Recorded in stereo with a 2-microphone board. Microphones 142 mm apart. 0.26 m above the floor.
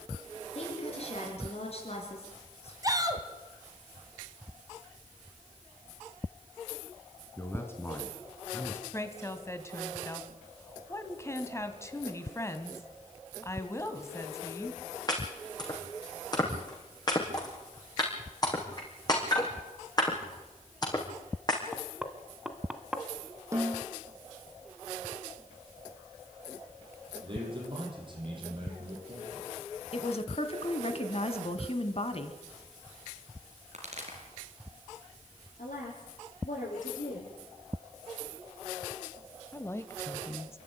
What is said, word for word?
Then cut a shad into large slices. No, that's mine. Drakestail said to himself, "One can't have too many friends." "I will," says he. They were delighted to meet a merry little. It was a perfectly recognizable human body. Alas, what are we to do? I like pumpkins.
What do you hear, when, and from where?
0.6 s a woman speaking: 45° left (ahead or behind), 4.5 m
2.8 s a shout: 25° right (ahead or behind), 2 m
7.4 s a man speaking: 15° left (ahead or behind), 2.5 m
8.9 s a woman speaking: 20° left (ahead or behind), 1.8 m
15.1 s chopping: 30° left (ahead or behind), 4.5 m
21.7 s knocking: 5° right (ahead or behind), 1.6 m
23.5 s a snare drum: 20° right (ahead or behind), 5 m
27.2 s a man speaking: 35° right (ahead or behind), 8 m
29.9 s a woman speaking: 45° left (ahead or behind), 1.9 m
33.7 s a pop: 50° right (ahead or behind), 5 m
35.6 s a woman speaking: 65° left (ahead or behind), 8.5 m
39.5 s a woman speaking: 20° left (ahead or behind), 0.9 m